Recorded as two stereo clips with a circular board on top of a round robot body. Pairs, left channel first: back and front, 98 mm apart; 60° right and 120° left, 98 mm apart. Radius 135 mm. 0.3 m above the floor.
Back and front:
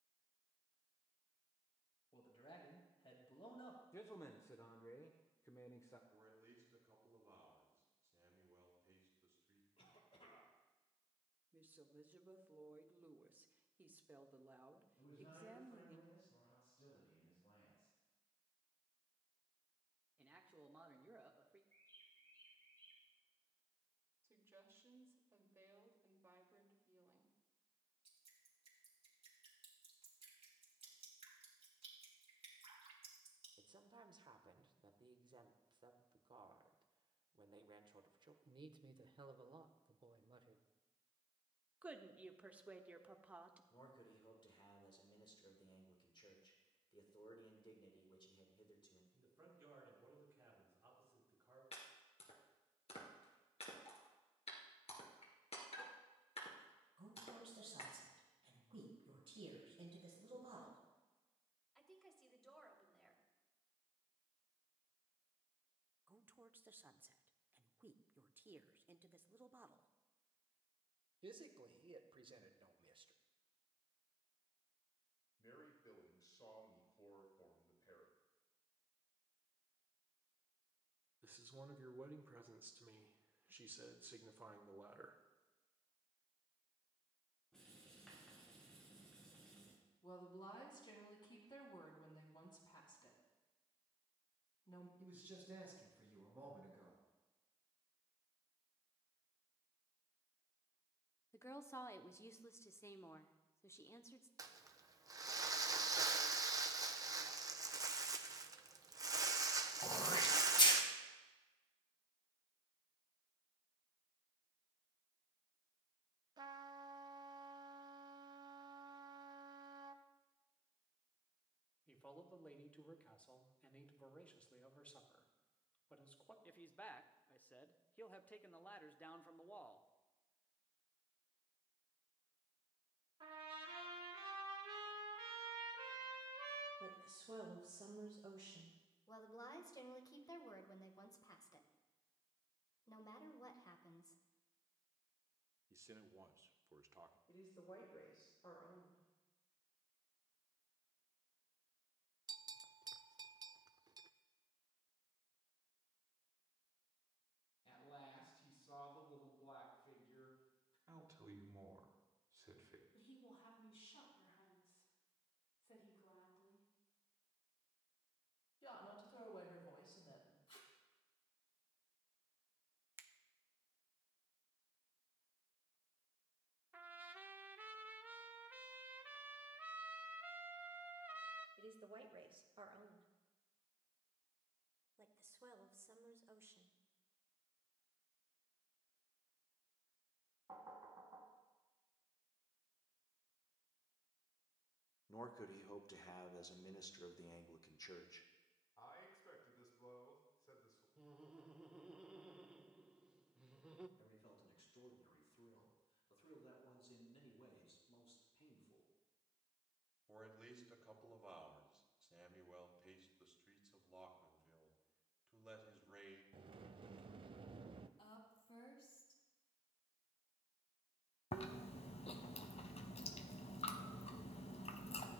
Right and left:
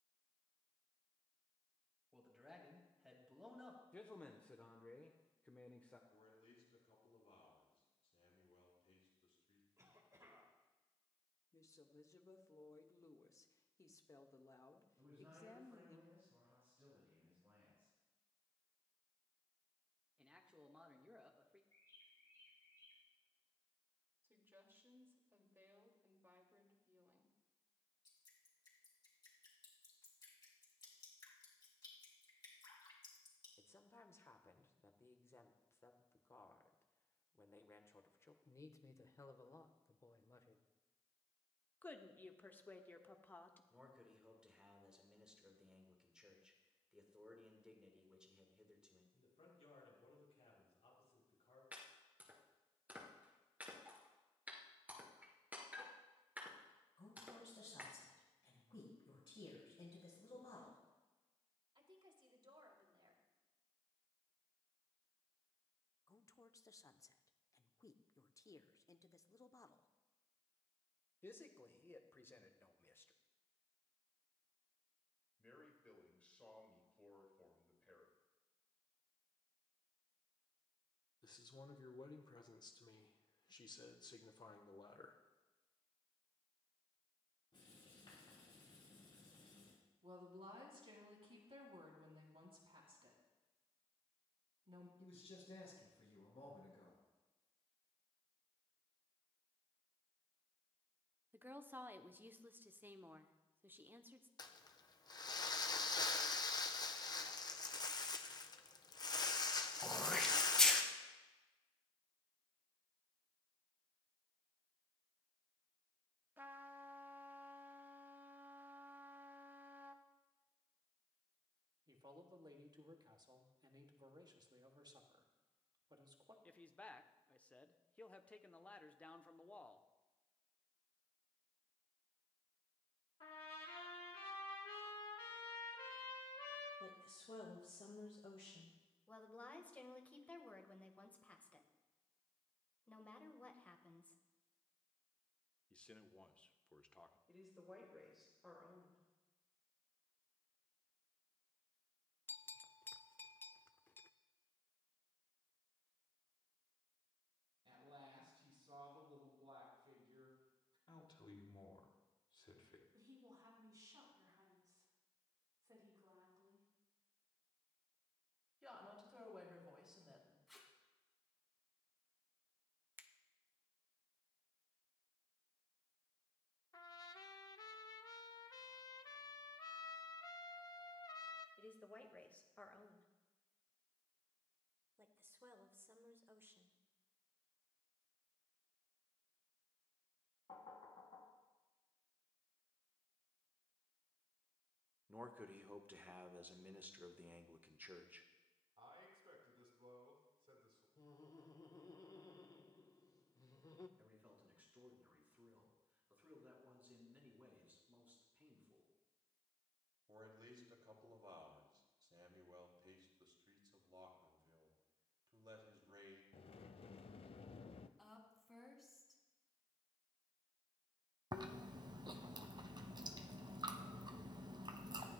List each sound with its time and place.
2.1 s a man speaking: 155° right, 2 m
3.9 s a man speaking: 130° right, 1.1 m
6.1 s a man speaking: 60° right, 4.5 m
9.8 s a cough: straight behind, 3 m
11.5 s a woman speaking: 55° right, 1.4 m
15.0 s a man speaking: 175° right, 5 m
20.2 s a man speaking: 50° left, 1.4 m
21.7 s a bird: 115° right, 4 m
24.2 s a woman speaking: 60° left, 2 m
28.1 s dripping: 15° right, 3.5 m
33.6 s a woman speaking: 5° right, 1.3 m
38.5 s a man speaking: 10° right, 1.3 m
41.8 s a woman speaking: 45° right, 1.3 m
43.7 s a man speaking: 160° right, 2.5 m
49.1 s a man speaking: 65° right, 6.5 m
51.7 s chopping: 165° right, 2 m
57.0 s a woman speaking: 30° right, 5 m
61.8 s a woman speaking: 95° left, 2.5 m
66.1 s a woman speaking: 55° right, 1.0 m
71.2 s a man speaking: 5° left, 1.5 m
75.4 s a man speaking: 135° right, 3 m
81.2 s a man speaking: 65° right, 1.2 m
87.5 s writing: 95° right, 6.5 m
90.0 s a woman speaking: 140° left, 3.5 m
95.0 s a man speaking: 70° right, 7.5 m
101.3 s a woman speaking: 165° left, 0.9 m
104.4 s crumpling: 40° right, 1.2 m
109.8 s throat clearing: 145° right, 1.8 m
116.4 s a trumpet: 50° left, 0.6 m
121.9 s a man speaking: 110° left, 1.8 m
126.4 s a man speaking: 120° right, 1.0 m
133.2 s a trumpet: 30° right, 4 m
136.8 s a woman speaking: 45° right, 1.8 m
139.1 s a woman speaking: 135° right, 1.6 m
145.7 s a man speaking: 5° left, 1.1 m
147.3 s a woman speaking: 150° right, 2.0 m
152.3 s a bell: 5° right, 0.6 m
157.7 s a woman speaking: 150° left, 7 m
160.9 s a man speaking: 45° right, 2 m
162.9 s a woman speaking: 170° left, 4 m
168.6 s a woman speaking: 155° right, 2.5 m
170.5 s tape being pulled: 150° right, 2.5 m
173.0 s a finger snap: 55° left, 1.0 m
176.7 s a trumpet: 65° right, 0.9 m
181.6 s a woman speaking: 10° left, 1.7 m
185.0 s a woman speaking: 60° left, 1.3 m
190.5 s knocking: 50° right, 3 m
195.1 s a man speaking: straight behind, 1.3 m
198.8 s a man speaking: 130° left, 3.5 m
201.0 s laughter: 75° right, 1.2 m
204.0 s a man speaking: 165° right, 4 m
210.1 s a man speaking: 80° left, 2.5 m
216.3 s a sliding door: 35° right, 0.5 m
218.0 s a woman speaking: 150° right, 3 m
221.3 s chewing: 165° left, 0.8 m